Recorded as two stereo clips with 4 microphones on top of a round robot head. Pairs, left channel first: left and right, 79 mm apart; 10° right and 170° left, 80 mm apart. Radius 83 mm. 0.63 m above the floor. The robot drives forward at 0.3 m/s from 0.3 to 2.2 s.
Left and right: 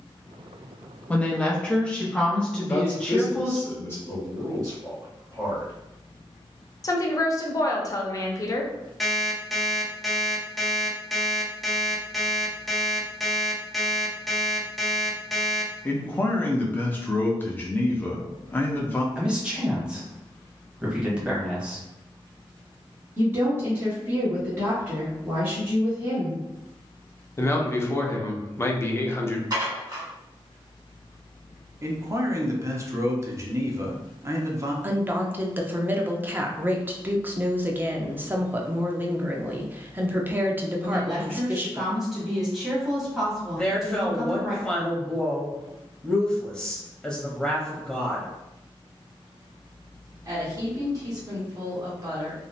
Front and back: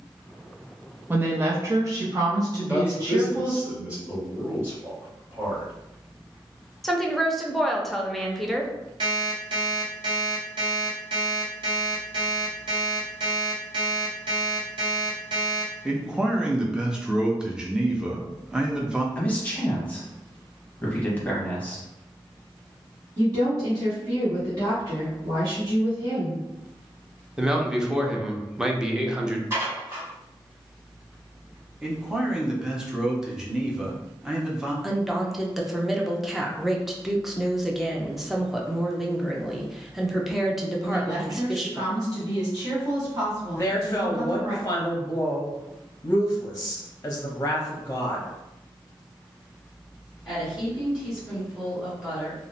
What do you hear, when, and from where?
1.1 s a woman speaking: 140° left, 0.6 m; by 3.7 s 165° left, 0.8 m
2.7 s a man speaking: 115° left, 1.4 m
4.1 s a man speaking: 135° right, 1.7 m
6.8 s a woman speaking: 80° left, 0.7 m
9.0 s an alarm clock: straight behind, 0.8 m
15.8 s a man speaking: 105° left, 0.5 m
19.1 s a man speaking: 35° right, 1.0 m
23.2 s a woman speaking: 145° right, 1.1 m
27.4 s a man speaking: 95° left, 0.6 m
29.5 s dishes clattering: 125° right, 1.6 m
31.8 s a man speaking: 110° right, 0.7 m
34.8 s a woman speaking: 105° right, 0.5 m
40.8 s a woman speaking: 175° right, 1.5 m
43.6 s a woman speaking: 20° left, 0.6 m
50.2 s a woman speaking: 110° right, 1.3 m